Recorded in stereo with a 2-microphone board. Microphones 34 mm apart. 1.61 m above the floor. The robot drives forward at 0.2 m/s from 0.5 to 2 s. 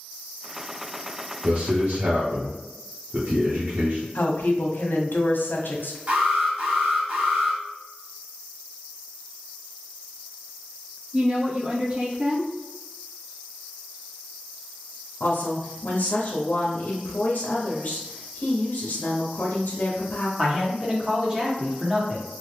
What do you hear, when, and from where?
1.4 s a man speaking: 70° right (ahead or behind), 0.7 m; by 4.0 s 75° right (ahead or behind), 0.7 m
4.2 s a woman speaking: 75° left (ahead or behind), 0.7 m
6.1 s an alarm: 70° right (ahead or behind), 1.7 m
11.1 s a woman speaking: 40° right (ahead or behind), 1.5 m
15.2 s a woman speaking: 60° left (ahead or behind), 0.6 m
20.4 s a man speaking: 20° right (ahead or behind), 1.0 m